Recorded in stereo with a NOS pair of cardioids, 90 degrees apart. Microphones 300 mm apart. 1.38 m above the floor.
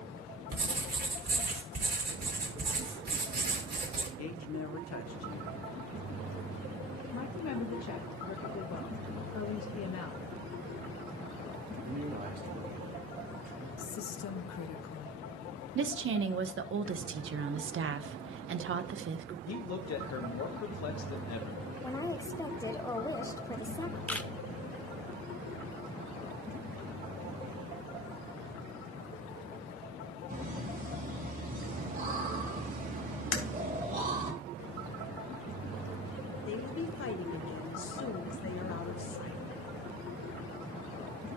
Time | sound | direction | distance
0.5 | writing | 30° right | 3 m
4.2 | a man speaking | 55° left | 0.9 m
7.1 | a woman speaking | 60° left | 1.0 m
11.8 | a man speaking | 30° right | 3 m
13.8 | a woman speaking | 65° left | 1.1 m
15.8 | a woman speaking | 45° right | 0.9 m
19.5 | a man speaking | 60° left | 1.1 m
21.8 | a woman speaking | 10° left | 1.0 m
24.1 | a camera shutter | 5° left | 0.5 m
30.3 | laughter | 25° right | 3 m
33.3 | breaking glass | 55° left | 1.6 m
36.5 | a woman speaking | 45° left | 1.1 m